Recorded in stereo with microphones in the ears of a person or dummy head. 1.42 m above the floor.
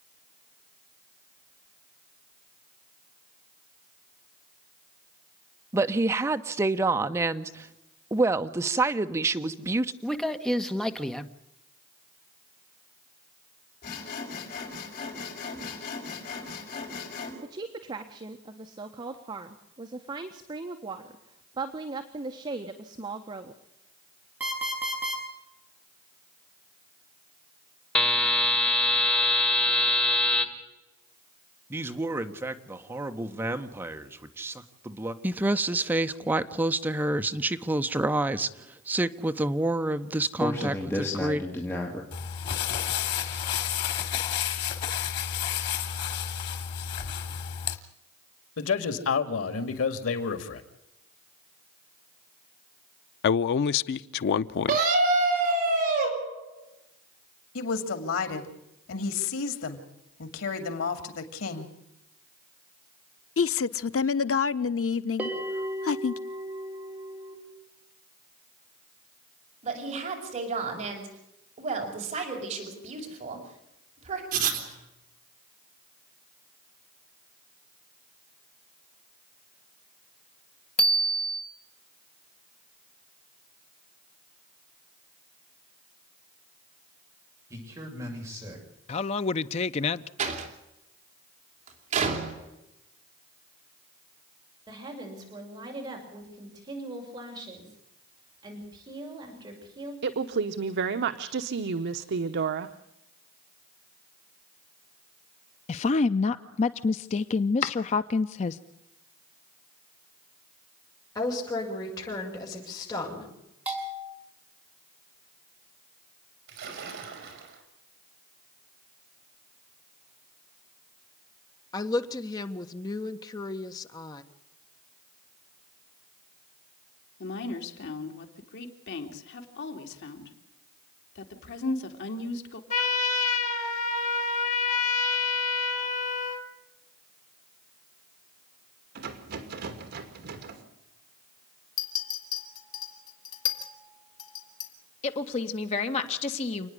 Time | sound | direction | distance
5.7 | a woman speaking | 20° right (ahead or behind) | 0.9 m
10.0 | a man speaking | centre (ahead or behind) | 1.3 m
13.8 | sawing | 50° left (ahead or behind) | 6 m
17.4 | a woman speaking | 30° right (ahead or behind) | 1.4 m
24.4 | an alarm clock | 15° right (ahead or behind) | 7 m
27.9 | a buzzer | centre (ahead or behind) | 1.8 m
31.7 | a man speaking | 15° right (ahead or behind) | 1.6 m
35.2 | a woman speaking | 15° right (ahead or behind) | 0.9 m
40.4 | a man speaking | 10° left (ahead or behind) | 2.5 m
42.1 | crumpling | 25° left (ahead or behind) | 1.2 m
48.6 | a man speaking | 80° left | 2 m
53.2 | a man speaking | 65° left (ahead or behind) | 0.6 m
54.7 | a scream | 55° right (ahead or behind) | 9.5 m
57.5 | a woman speaking | 85° left | 2.5 m
63.4 | a woman speaking | 70° left (ahead or behind) | 0.7 m
65.2 | a bell | 15° right (ahead or behind) | 3 m
69.6 | a woman speaking | 45° right (ahead or behind) | 5.5 m
74.3 | writing | 55° right (ahead or behind) | 3.5 m
80.8 | a bicycle bell | 5° left (ahead or behind) | 5 m
87.5 | a man speaking | 20° right (ahead or behind) | 8 m
88.9 | a man speaking | 35° left (ahead or behind) | 0.7 m
90.2 | a door slam | 50° right (ahead or behind) | 3 m
94.7 | a woman speaking | 25° right (ahead or behind) | 6.5 m
100.0 | a woman speaking | 70° right (ahead or behind) | 0.9 m
105.7 | a woman speaking | 35° left (ahead or behind) | 0.5 m
107.6 | chopping | 40° left (ahead or behind) | 1.0 m
111.2 | a woman speaking | 20° left (ahead or behind) | 7.5 m
113.7 | a bell | 15° right (ahead or behind) | 4.5 m
116.5 | a splash | 70° right (ahead or behind) | 5.5 m
121.7 | a woman speaking | 20° left (ahead or behind) | 1.4 m
127.2 | a woman speaking | 65° left (ahead or behind) | 3 m
132.7 | a trumpet | 40° left (ahead or behind) | 3 m
138.9 | a rattle | 65° right (ahead or behind) | 2.5 m
141.8 | a clink | 25° left (ahead or behind) | 3 m
145.0 | a woman speaking | 35° left (ahead or behind) | 2 m